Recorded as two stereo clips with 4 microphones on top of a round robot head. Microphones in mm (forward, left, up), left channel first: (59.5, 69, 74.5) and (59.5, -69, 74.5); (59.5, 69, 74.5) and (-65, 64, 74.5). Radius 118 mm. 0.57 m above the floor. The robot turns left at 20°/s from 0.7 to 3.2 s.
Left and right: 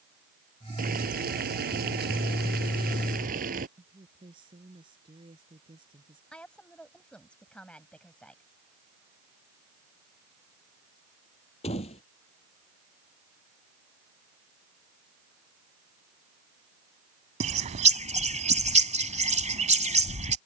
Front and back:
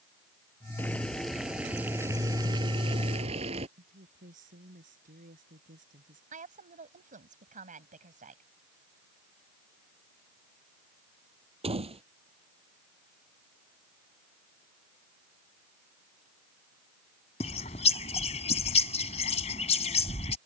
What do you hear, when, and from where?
0.8 s boiling: 75° right; by 3.7 s 125° right
3.8 s a woman speaking: 155° right
6.3 s a woman speaking: 175° left
11.6 s a door slam: 145° left
17.4 s a bird: 55° right